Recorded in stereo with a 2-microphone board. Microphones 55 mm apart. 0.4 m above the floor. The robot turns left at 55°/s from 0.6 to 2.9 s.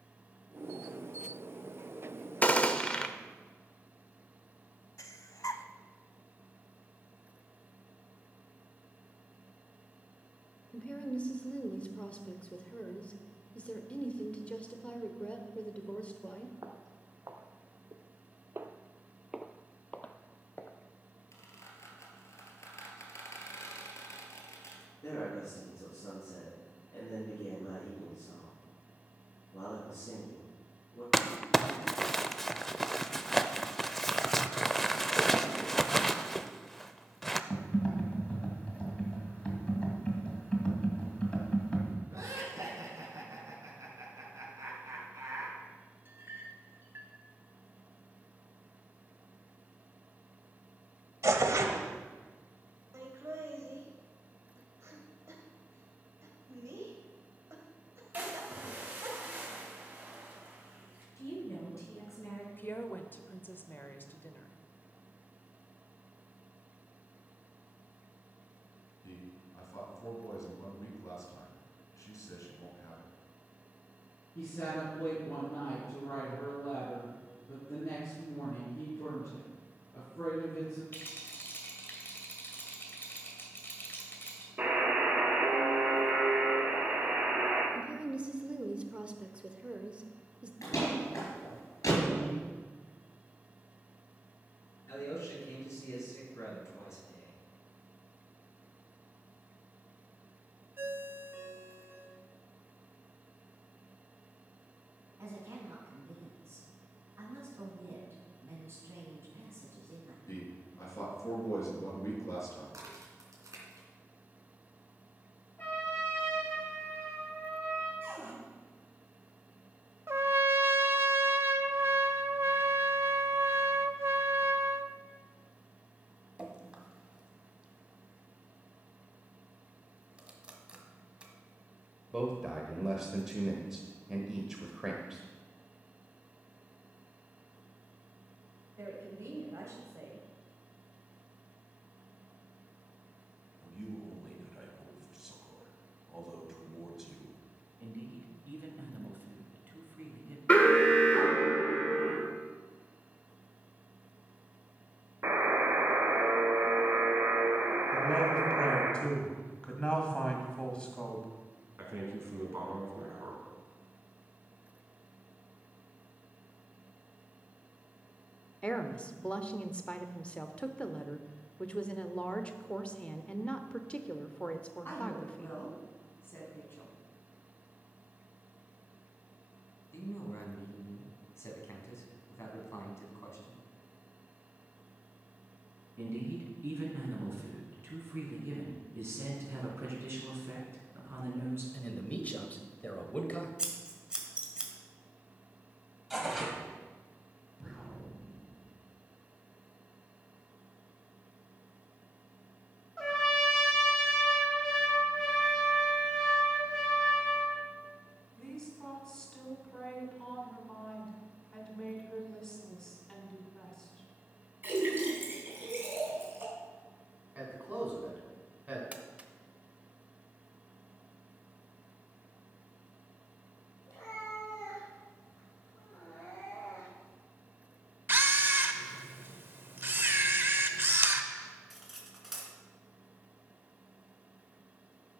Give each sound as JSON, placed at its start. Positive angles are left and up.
{"t": 2.4, "sound": "a gunshot", "side_deg": 30, "distance_m": 0.8}
{"t": 5.0, "sound": "breathing", "side_deg": 85, "distance_m": 0.7}
{"t": 10.7, "sound": "a woman speaking", "side_deg": 25, "distance_m": 1.1}
{"t": 16.6, "sound": "footsteps", "side_deg": -75, "distance_m": 1.4}
{"t": 21.3, "sound": "a squeak", "side_deg": 60, "distance_m": 1.9}
{"t": 25.0, "sound": "a man speaking", "side_deg": 60, "distance_m": 6.5}
{"t": 31.1, "sound": "crumpling", "side_deg": 5, "distance_m": 0.5}
{"t": 37.5, "sound": "typing on a keyboard", "side_deg": 20, "distance_m": 2.0}
{"t": 42.1, "sound": "laughter", "side_deg": -75, "distance_m": 4.0}
{"t": 46.0, "sound": "a clink", "side_deg": -45, "distance_m": 1.9}
{"t": 51.2, "sound": "tearing paper", "side_deg": -65, "distance_m": 1.0}
{"t": 52.9, "sound": "laughter", "side_deg": -60, "distance_m": 2.5}
{"t": 58.1, "sound": "a splash", "side_deg": -35, "distance_m": 3.5}
{"t": 61.1, "sound": "a woman speaking", "side_deg": 60, "distance_m": 5.5}
{"t": 62.6, "sound": "a woman speaking", "side_deg": 40, "distance_m": 1.0}
{"t": 69.0, "sound": "a man speaking", "side_deg": 75, "distance_m": 3.5}
{"t": 74.3, "sound": "a woman speaking", "side_deg": 55, "distance_m": 5.5}
{"t": 80.9, "sound": "a rattle", "side_deg": 40, "distance_m": 2.5}
{"t": 84.6, "sound": "a buzzer", "side_deg": -35, "distance_m": 3.5}
{"t": 87.8, "sound": "a woman speaking", "side_deg": -20, "distance_m": 0.9}
{"t": 90.6, "sound": "a door slam", "side_deg": 80, "distance_m": 5.0}
{"t": 94.9, "sound": "a man speaking", "side_deg": 60, "distance_m": 6.0}
{"t": 100.8, "sound": "a ringtone", "side_deg": -45, "distance_m": 2.0}
{"t": 105.2, "sound": "a woman speaking", "side_deg": -55, "distance_m": 3.0}
{"t": 110.3, "sound": "a man speaking", "side_deg": 70, "distance_m": 5.5}
{"t": 112.7, "sound": "a crack", "side_deg": -80, "distance_m": 3.0}
{"t": 115.6, "sound": "a trumpet", "side_deg": 30, "distance_m": 3.5}
{"t": 118.0, "sound": "a cupboard door", "side_deg": -40, "distance_m": 2.5}
{"t": 120.1, "sound": "a trumpet", "side_deg": -45, "distance_m": 0.6}
{"t": 126.4, "sound": "dripping", "side_deg": -20, "distance_m": 1.5}
{"t": 132.1, "sound": "a man speaking", "side_deg": -10, "distance_m": 1.2}
{"t": 138.8, "sound": "a woman speaking", "side_deg": -65, "distance_m": 1.7}
{"t": 143.6, "sound": "a man speaking", "side_deg": -5, "distance_m": 3.0}
{"t": 147.8, "sound": "a man speaking", "side_deg": -35, "distance_m": 2.0}
{"t": 150.5, "sound": "an alarm", "side_deg": 25, "distance_m": 2.0}
{"t": 155.2, "sound": "a buzzer", "side_deg": -55, "distance_m": 1.4}
{"t": 157.9, "sound": "a man speaking", "side_deg": 20, "distance_m": 2.0}
{"t": 161.8, "sound": "a man speaking", "side_deg": -50, "distance_m": 3.0}
{"t": 168.6, "sound": "a woman speaking", "side_deg": 25, "distance_m": 0.8}
{"t": 174.8, "sound": "a woman speaking", "side_deg": 45, "distance_m": 3.0}
{"t": 179.9, "sound": "a man speaking", "side_deg": 55, "distance_m": 2.5}
{"t": 186.0, "sound": "a man speaking", "side_deg": -50, "distance_m": 4.0}
{"t": 191.7, "sound": "a man speaking", "side_deg": 30, "distance_m": 1.6}
{"t": 193.6, "sound": "scissors", "side_deg": -15, "distance_m": 1.7}
{"t": 196.1, "sound": "tearing paper", "side_deg": -5, "distance_m": 2.5}
{"t": 197.6, "sound": "an explosion", "side_deg": -10, "distance_m": 2.5}
{"t": 203.0, "sound": "a trumpet", "side_deg": 10, "distance_m": 2.5}
{"t": 208.3, "sound": "a woman speaking", "side_deg": 10, "distance_m": 2.5}
{"t": 214.6, "sound": "a splash", "side_deg": -40, "distance_m": 3.5}
{"t": 217.3, "sound": "a man speaking", "side_deg": -30, "distance_m": 3.5}
{"t": 218.9, "sound": "crumpling", "side_deg": -25, "distance_m": 0.9}
{"t": 223.9, "sound": "a cat meowing", "side_deg": 80, "distance_m": 5.0}
{"t": 228.1, "sound": "a camera shutter", "side_deg": -40, "distance_m": 0.8}
{"t": 231.7, "sound": "cutlery clinking", "side_deg": -5, "distance_m": 2.5}